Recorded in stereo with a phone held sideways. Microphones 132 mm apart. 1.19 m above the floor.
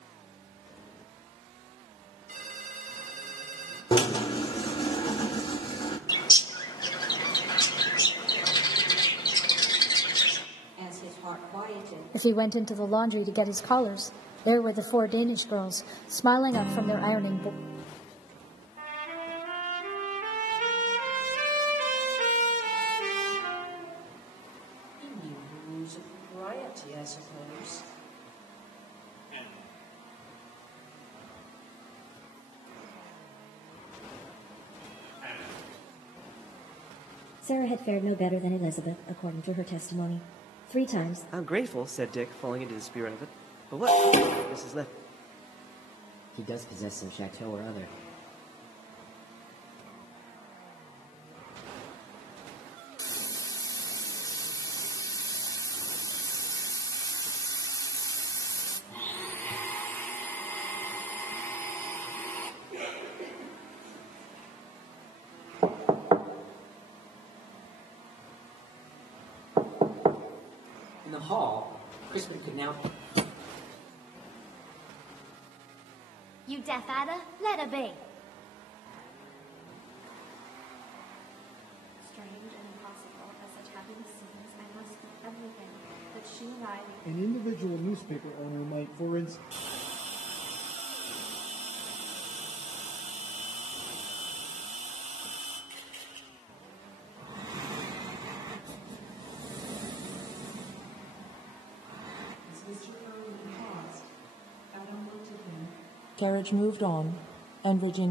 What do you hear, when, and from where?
2.3 s a ringtone: 80° right, 3.5 m
3.9 s a drill: 40° left (ahead or behind), 1.4 m
6.1 s a bird: 30° left (ahead or behind), 0.9 m
10.8 s a woman speaking: 45° right (ahead or behind), 5 m
12.1 s a woman speaking: 30° left (ahead or behind), 0.6 m
16.5 s a guitar: 15° right (ahead or behind), 1.3 m
18.8 s a trumpet: 85° right, 3.5 m
25.0 s a woman speaking: 5° left (ahead or behind), 4.5 m
29.3 s a man speaking: 65° left (ahead or behind), 2 m
35.2 s a man speaking: 15° right (ahead or behind), 8.5 m
37.4 s a woman speaking: 65° left (ahead or behind), 0.7 m
41.3 s a man speaking: centre (ahead or behind), 0.7 m
43.9 s breaking glass: 60° left (ahead or behind), 2.5 m
46.3 s a man speaking: 25° left (ahead or behind), 1.0 m
53.0 s frying: 25° left (ahead or behind), 1.1 m
58.9 s a blender: 15° left (ahead or behind), 2 m
62.6 s a cough: 75° right (ahead or behind), 3.5 m
65.6 s knocking: 40° right (ahead or behind), 0.8 m
71.0 s a man speaking: 35° right (ahead or behind), 3.5 m
72.8 s a drawer: 50° right (ahead or behind), 0.5 m
76.5 s a woman speaking: 5° left (ahead or behind), 1.3 m
82.0 s a woman speaking: 15° right (ahead or behind), 3.5 m
87.0 s a man speaking: 75° left (ahead or behind), 0.8 m
89.5 s a bell: 60° right (ahead or behind), 3 m
95.7 s a camera shutter: 90° right, 9 m
97.2 s breathing: 30° right (ahead or behind), 1.5 m
102.5 s a woman speaking: 65° right (ahead or behind), 8 m
106.2 s a woman speaking: 40° left (ahead or behind), 0.7 m